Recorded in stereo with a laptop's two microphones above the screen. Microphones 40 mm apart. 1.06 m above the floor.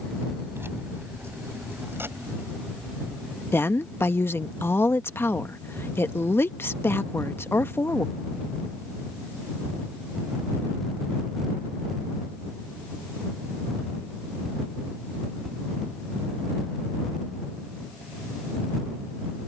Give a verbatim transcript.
Then, by using all its power, it leaps backwards or forward.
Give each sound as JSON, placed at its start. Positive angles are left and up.
{"t": 0.5, "sound": "keys jangling", "side_deg": -70}
{"t": 3.5, "sound": "a woman speaking", "side_deg": 70}